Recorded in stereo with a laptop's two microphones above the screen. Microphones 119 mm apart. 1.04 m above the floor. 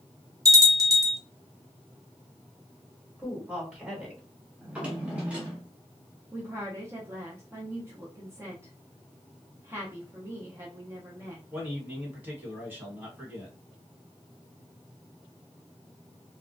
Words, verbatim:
Ooh, volcanic. We parted at last by mutual consent. Happy for me had we never met. One evening in particular I shall not forget.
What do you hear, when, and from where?
0.5 s a bell: 30° right (ahead or behind), 0.8 m
3.2 s a woman speaking: 15° right (ahead or behind), 1.3 m
4.6 s a drawer: 10° right (ahead or behind), 0.7 m
6.3 s a woman speaking: 25° right (ahead or behind), 0.6 m
11.5 s a man speaking: 15° right (ahead or behind), 1.4 m